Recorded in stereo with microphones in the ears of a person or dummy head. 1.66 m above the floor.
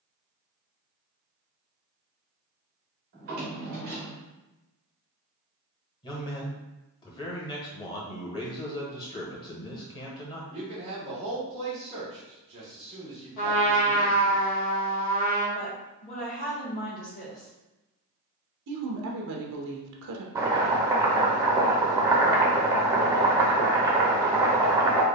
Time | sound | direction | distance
3.1 | a drawer | 40° right (ahead or behind) | 1.1 m
6.0 | a man speaking | 20° left (ahead or behind) | 1.0 m
10.5 | a man speaking | 20° right (ahead or behind) | 1.1 m
13.4 | a trumpet | 40° left (ahead or behind) | 1.0 m
15.6 | a woman speaking | 40° left (ahead or behind) | 1.4 m
18.7 | a woman speaking | 70° right (ahead or behind) | 0.7 m
20.4 | chopping | 15° right (ahead or behind) | 0.6 m